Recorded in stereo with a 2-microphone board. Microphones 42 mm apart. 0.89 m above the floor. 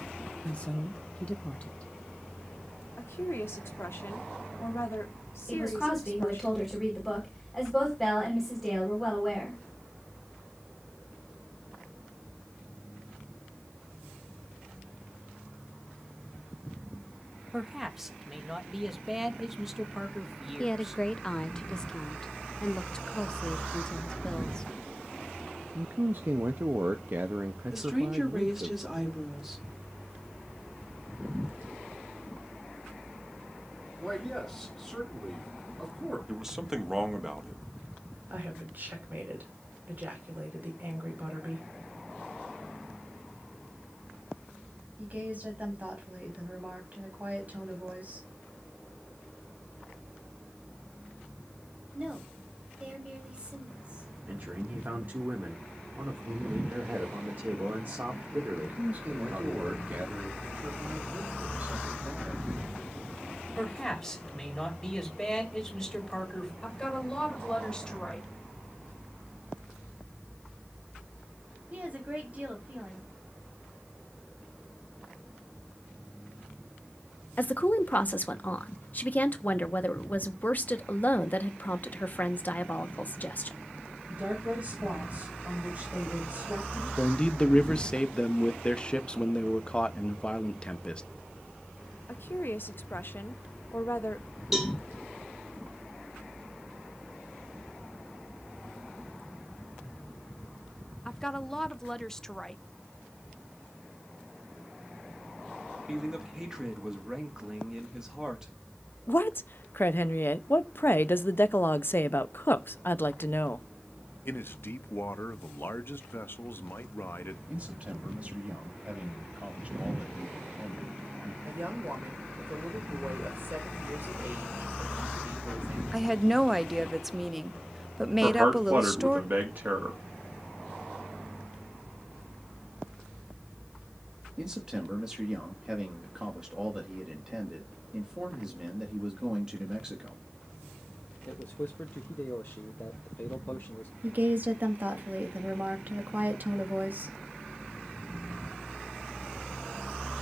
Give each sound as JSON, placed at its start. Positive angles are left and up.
{"t": 0.4, "sound": "a woman speaking", "side_deg": 30, "distance_m": 0.6}
{"t": 3.0, "sound": "a woman speaking", "side_deg": 75, "distance_m": 1.6}
{"t": 5.5, "sound": "a woman speaking", "side_deg": 0, "distance_m": 5.0}
{"t": 17.5, "sound": "a man speaking", "side_deg": -5, "distance_m": 1.2}
{"t": 20.6, "sound": "a woman speaking", "side_deg": 15, "distance_m": 0.7}
{"t": 25.8, "sound": "a man speaking", "side_deg": -55, "distance_m": 0.7}
{"t": 27.7, "sound": "a woman speaking", "side_deg": -5, "distance_m": 2.5}
{"t": 34.0, "sound": "a man speaking", "side_deg": 0, "distance_m": 9.0}
{"t": 36.3, "sound": "a man speaking", "side_deg": -10, "distance_m": 1.5}
{"t": 38.3, "sound": "a woman speaking", "side_deg": -45, "distance_m": 5.0}
{"t": 45.0, "sound": "a woman speaking", "side_deg": -40, "distance_m": 7.0}
{"t": 51.9, "sound": "a woman speaking", "side_deg": -25, "distance_m": 6.0}
{"t": 54.3, "sound": "a man speaking", "side_deg": -50, "distance_m": 2.0}
{"t": 58.5, "sound": "a man speaking", "side_deg": -40, "distance_m": 3.0}
{"t": 63.6, "sound": "a man speaking", "side_deg": 10, "distance_m": 6.5}
{"t": 66.6, "sound": "a woman speaking", "side_deg": 10, "distance_m": 6.5}
{"t": 71.7, "sound": "a woman speaking", "side_deg": -35, "distance_m": 6.5}
{"t": 77.4, "sound": "a woman speaking", "side_deg": 45, "distance_m": 1.1}
{"t": 84.1, "sound": "a woman speaking", "side_deg": -35, "distance_m": 6.0}
{"t": 87.0, "sound": "a man speaking", "side_deg": 25, "distance_m": 0.8}
{"t": 92.1, "sound": "a woman speaking", "side_deg": 55, "distance_m": 0.8}
{"t": 94.5, "sound": "a cowbell", "side_deg": -5, "distance_m": 4.5}
{"t": 101.0, "sound": "a woman speaking", "side_deg": 15, "distance_m": 0.6}
{"t": 105.9, "sound": "a man speaking", "side_deg": -15, "distance_m": 1.4}
{"t": 109.1, "sound": "a woman speaking", "side_deg": 55, "distance_m": 0.7}
{"t": 114.2, "sound": "a man speaking", "side_deg": 60, "distance_m": 0.7}
{"t": 117.5, "sound": "a man speaking", "side_deg": -30, "distance_m": 5.5}
{"t": 121.5, "sound": "a woman speaking", "side_deg": -55, "distance_m": 4.0}
{"t": 125.9, "sound": "a woman speaking", "side_deg": -5, "distance_m": 0.6}
{"t": 128.2, "sound": "a man speaking", "side_deg": -50, "distance_m": 1.7}
{"t": 134.4, "sound": "a man speaking", "side_deg": -15, "distance_m": 1.5}
{"t": 141.2, "sound": "a man speaking", "side_deg": 50, "distance_m": 0.8}
{"t": 144.0, "sound": "a woman speaking", "side_deg": -50, "distance_m": 1.5}